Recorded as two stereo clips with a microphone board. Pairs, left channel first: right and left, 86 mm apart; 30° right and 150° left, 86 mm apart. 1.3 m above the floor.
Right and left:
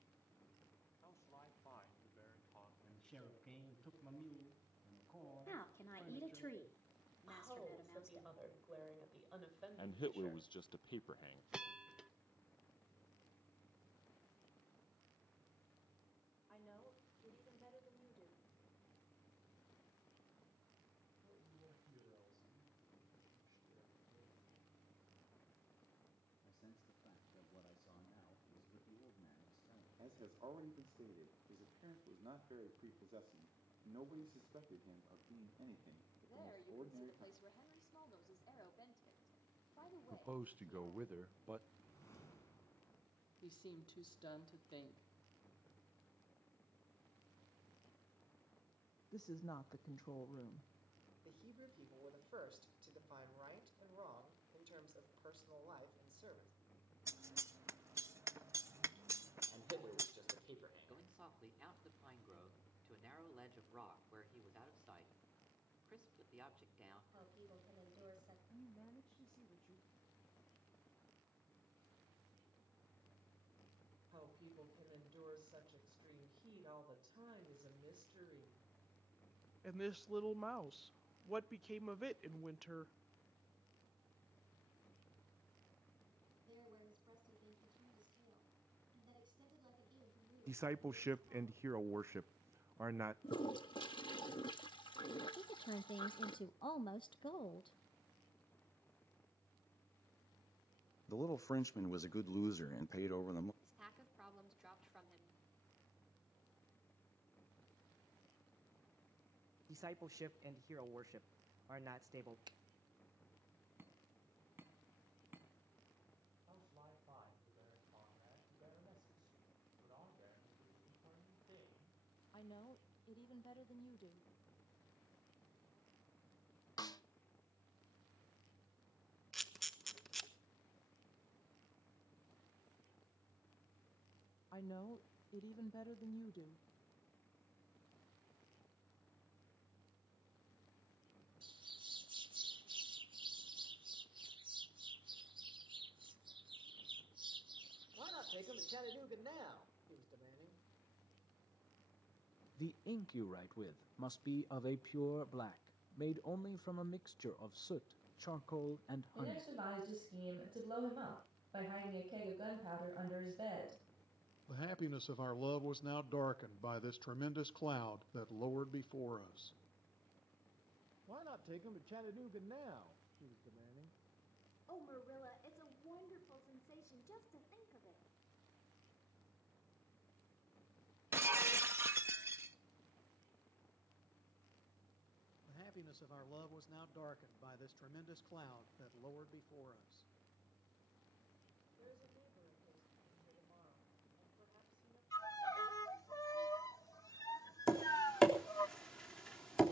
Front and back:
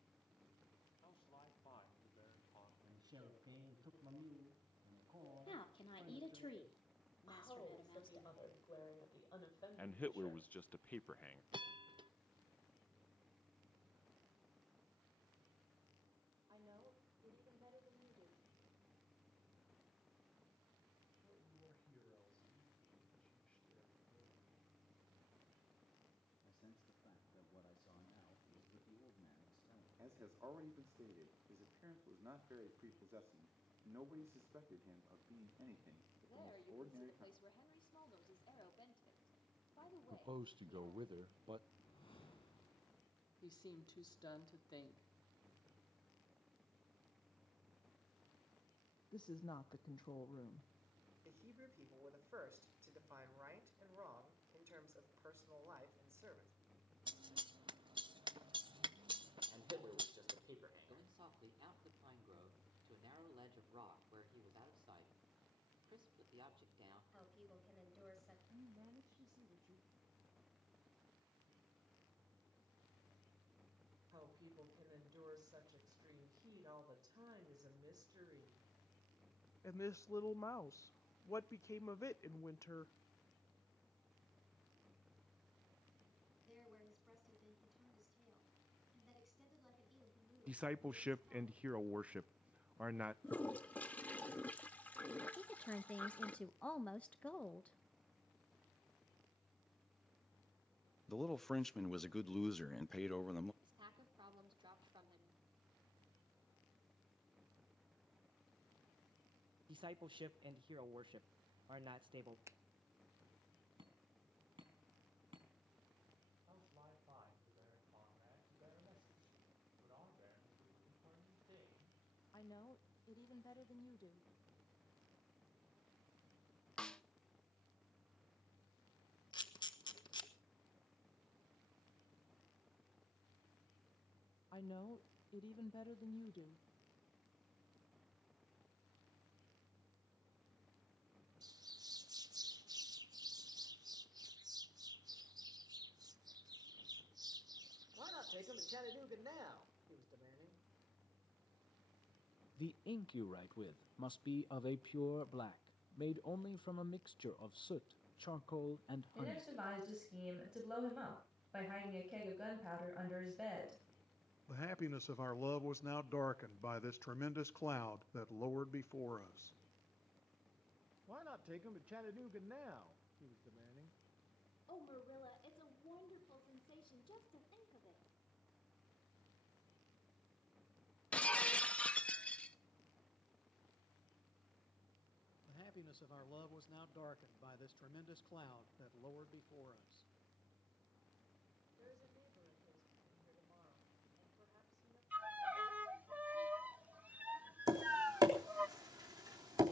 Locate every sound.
1.0 s a man speaking: 35° right, 2.5 m; by 2.7 s 20° right, 2 m
2.8 s a man speaking: 170° right, 9 m
5.5 s a woman speaking: 30° right, 3.5 m
7.3 s a woman speaking: 5° left, 7 m
9.8 s a man speaking: 100° right, 0.5 m
11.5 s a bell: 170° left, 0.9 m
16.5 s a woman speaking: 175° right, 6 m
21.2 s a man speaking: 45° left, 7.5 m
26.4 s a man speaking: 55° right, 3 m
30.0 s a man speaking: 95° left, 2.5 m
36.3 s a woman speaking: 50° right, 4 m
40.1 s a man speaking: 160° left, 0.7 m
41.7 s a whoosh: 35° right, 5.5 m
43.4 s a woman speaking: 65° right, 2.5 m
49.1 s a woman speaking: 50° right, 0.9 m
51.2 s a man speaking: 90° left, 4 m
57.1 s scissors: 145° left, 0.5 m
59.5 s a man speaking: 110° left, 5 m
60.9 s a man speaking: 165° left, 4 m
67.1 s a woman speaking: 60° left, 7.5 m
68.5 s a woman speaking: 170° right, 2.5 m
74.1 s a woman speaking: 110° left, 4.5 m
79.6 s a woman speaking: straight ahead, 0.6 m
86.5 s a woman speaking: 60° left, 10 m
90.5 s a man speaking: 90° left, 0.5 m
93.2 s a toilet flushing: 100° right, 1.2 m
95.4 s a woman speaking: 105° right, 0.8 m
101.1 s a man speaking: 115° right, 0.5 m
103.6 s a woman speaking: 175° left, 4 m
109.7 s a man speaking: 140° left, 1.1 m
112.5 s a finger snap: 100° left, 0.6 m
113.8 s hammering: 150° left, 4 m
116.5 s a man speaking: 115° left, 8 m
122.3 s a woman speaking: 70° right, 1.4 m
126.8 s a snare drum: 105° right, 0.6 m
129.3 s a camera shutter: straight ahead, 1.4 m
134.5 s a woman speaking: 50° right, 0.7 m
141.4 s a bird: 110° left, 0.5 m
148.0 s a man speaking: 110° left, 3.5 m
152.6 s a man speaking: 50° right, 0.6 m
159.2 s a woman speaking: 70° left, 7.5 m
164.5 s a man speaking: 85° right, 0.7 m
171.1 s a man speaking: 75° left, 1.0 m
174.7 s a woman speaking: 35° right, 4 m
181.1 s breaking glass: 40° left, 0.8 m
185.5 s a man speaking: 55° right, 1.1 m
191.8 s a woman speaking: 105° left, 5.5 m
195.1 s a violin: 140° right, 0.5 m
197.7 s tapping: 170° right, 3.5 m